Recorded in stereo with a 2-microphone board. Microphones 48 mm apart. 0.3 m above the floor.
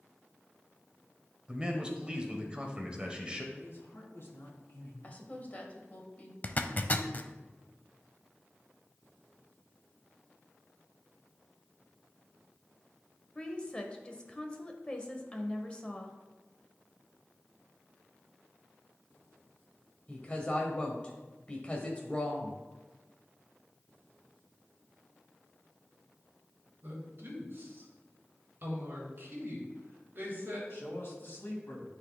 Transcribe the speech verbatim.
The man was pleased with the confidence that she showed. His heart was not in it. I suppose that will be. Three such disconsolate faces I never saw. Because I won't. Because it's wrong. The deuce. A marquis. They said, show us the sleeper.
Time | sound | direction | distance
1.5 | a man speaking | 25° right (ahead or behind) | 1.0 m
3.5 | a man speaking | 50° left (ahead or behind) | 3 m
5.0 | a woman speaking | 30° left (ahead or behind) | 1.3 m
6.4 | a zipper | 35° left (ahead or behind) | 0.5 m
13.3 | a woman speaking | 20° left (ahead or behind) | 0.9 m
20.1 | a woman speaking | 25° left (ahead or behind) | 1.0 m
26.8 | a woman speaking | 50° right (ahead or behind) | 3 m
30.7 | a man speaking | 50° left (ahead or behind) | 2.5 m